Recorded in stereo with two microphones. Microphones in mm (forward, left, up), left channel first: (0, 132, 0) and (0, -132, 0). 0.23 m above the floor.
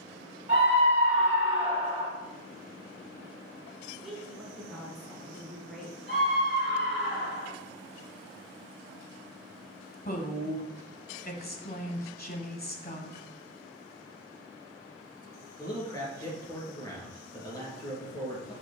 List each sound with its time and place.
0.5 s a scream: 25° right (ahead or behind), 2.5 m
4.0 s a woman speaking: centre (ahead or behind), 3 m
6.1 s a scream: 45° left (ahead or behind), 3.5 m
10.1 s a woman speaking: 35° left (ahead or behind), 1.3 m
15.6 s a man speaking: 15° left (ahead or behind), 3.5 m